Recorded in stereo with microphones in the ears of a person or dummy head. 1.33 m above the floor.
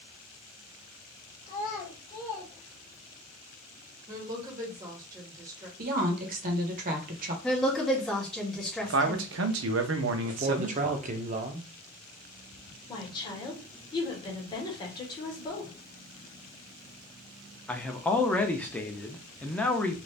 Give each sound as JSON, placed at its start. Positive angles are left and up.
{"t": 1.5, "sound": "a child speaking", "side_deg": 45, "distance_m": 1.0}
{"t": 4.1, "sound": "a woman speaking", "side_deg": -20, "distance_m": 1.7}
{"t": 5.8, "sound": "a woman speaking", "side_deg": -50, "distance_m": 1.2}
{"t": 7.4, "sound": "a woman speaking", "side_deg": 0, "distance_m": 1.6}
{"t": 8.8, "sound": "a man speaking", "side_deg": -65, "distance_m": 0.7}
{"t": 10.2, "sound": "a man speaking", "side_deg": -35, "distance_m": 0.7}
{"t": 12.9, "sound": "a woman speaking", "side_deg": 20, "distance_m": 1.7}
{"t": 17.7, "sound": "a man speaking", "side_deg": 5, "distance_m": 0.5}